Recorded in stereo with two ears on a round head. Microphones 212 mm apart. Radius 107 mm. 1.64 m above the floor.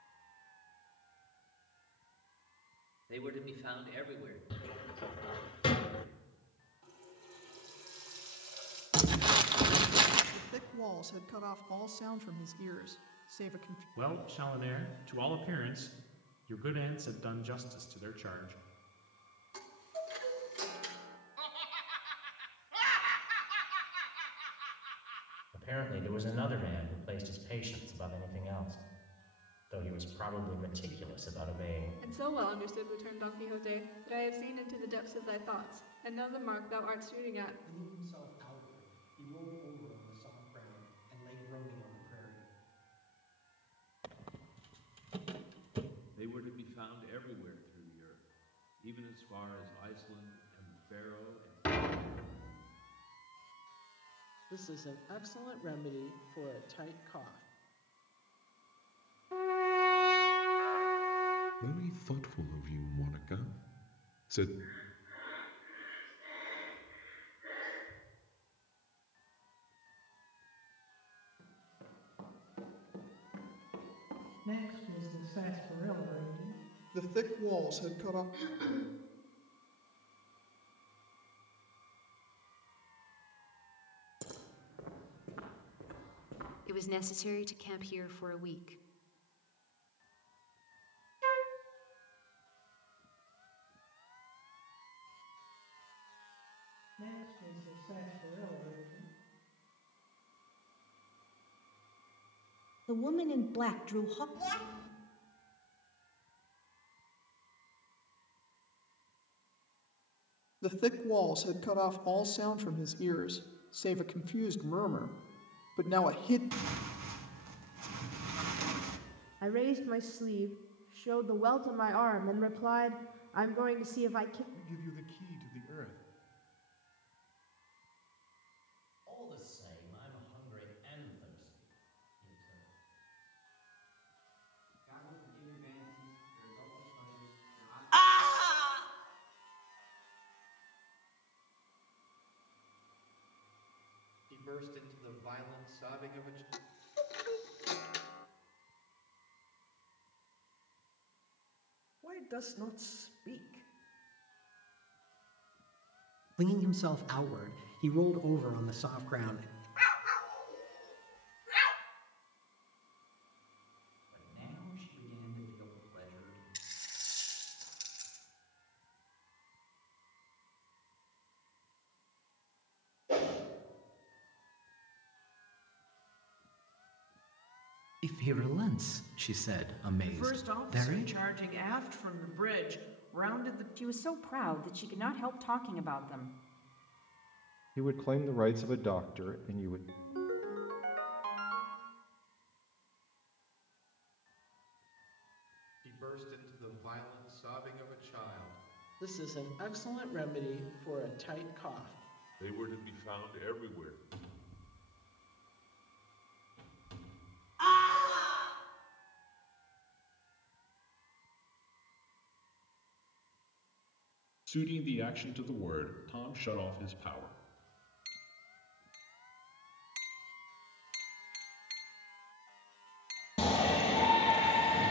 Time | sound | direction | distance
3.1 | a man speaking | 45° right (ahead or behind) | 3.5 m
4.5 | a cupboard door | 20° left (ahead or behind) | 0.6 m
6.8 | a running tap | 85° right | 6.5 m
8.9 | crumpling | 20° right (ahead or behind) | 1.2 m
10.3 | a woman speaking | 65° right (ahead or behind) | 0.7 m
14.0 | a man speaking | 70° right (ahead or behind) | 1.4 m
19.5 | a chime | 55° right (ahead or behind) | 3 m
21.4 | laughter | 55° right (ahead or behind) | 2.5 m
25.5 | a man speaking | 10° right (ahead or behind) | 6.5 m
32.0 | a woman speaking | 50° right (ahead or behind) | 2.0 m
37.6 | a man speaking | 20° right (ahead or behind) | 9 m
44.0 | a squeak | 20° right (ahead or behind) | 1.0 m
46.2 | a man speaking | 65° right (ahead or behind) | 1.8 m
51.6 | dishes clattering | 5° left (ahead or behind) | 2.5 m
54.5 | a woman speaking | 15° left (ahead or behind) | 1.1 m
59.3 | a trumpet | 10° right (ahead or behind) | 3 m
61.6 | a man speaking | 45° left (ahead or behind) | 0.9 m
64.6 | breathing | 20° right (ahead or behind) | 4 m
71.4 | running footsteps | 55° right (ahead or behind) | 5.5 m
74.5 | a man speaking | 90° right | 3 m
76.9 | a woman speaking | 30° right (ahead or behind) | 1.8 m
78.3 | throat clearing | 75° right (ahead or behind) | 4.5 m
84.2 | footsteps | 55° right (ahead or behind) | 4 m
86.7 | a woman speaking | 65° left (ahead or behind) | 0.7 m
91.2 | a flute | 35° right (ahead or behind) | 0.7 m
97.0 | a man speaking | 40° right (ahead or behind) | 3.5 m
102.9 | a woman speaking | 25° left (ahead or behind) | 1.3 m
104.3 | a child speaking | 15° left (ahead or behind) | 2.5 m
110.6 | a woman speaking | 20° left (ahead or behind) | 0.8 m
116.5 | tearing paper | 85° right | 1.7 m
119.4 | a woman speaking | 60° right (ahead or behind) | 0.7 m
124.5 | a man speaking | 30° left (ahead or behind) | 1.3 m
129.1 | a man speaking | 20° right (ahead or behind) | 10 m
134.9 | a man speaking | 80° right | 9.5 m
137.9 | a scream | 75° right (ahead or behind) | 1.8 m
144.3 | a man speaking | 40° right (ahead or behind) | 4.5 m
146.5 | a chime | 45° left (ahead or behind) | 0.6 m
152.0 | a woman speaking | 10° right (ahead or behind) | 1.8 m
156.4 | a man speaking | 65° right (ahead or behind) | 1.1 m
159.8 | an explosion | 35° left (ahead or behind) | 0.5 m
164.1 | a man speaking | 80° right | 8 m
166.5 | a dropped coin | 20° right (ahead or behind) | 4 m
173.1 | a whoosh | 35° right (ahead or behind) | 4.5 m
178.0 | a man speaking | 55° right (ahead or behind) | 1.2 m
180.1 | a woman speaking | 80° right | 2.5 m
183.8 | a woman speaking | 10° left (ahead or behind) | 1.3 m
187.8 | a man speaking | 5° left (ahead or behind) | 0.7 m
189.9 | a ringtone | 60° right (ahead or behind) | 2.5 m
195.8 | a man speaking | 60° right (ahead or behind) | 4.5 m
199.0 | a woman speaking | centre (ahead or behind) | 2 m
202.4 | a man speaking | 20° left (ahead or behind) | 1.6 m
204.1 | a cupboard door | 65° right (ahead or behind) | 2 m
207.6 | a scream | 80° right | 6 m
214.5 | a man speaking | 30° left (ahead or behind) | 2 m
218.1 | a clink | 65° right (ahead or behind) | 3 m
223.4 | a shout | 25° left (ahead or behind) | 2.5 m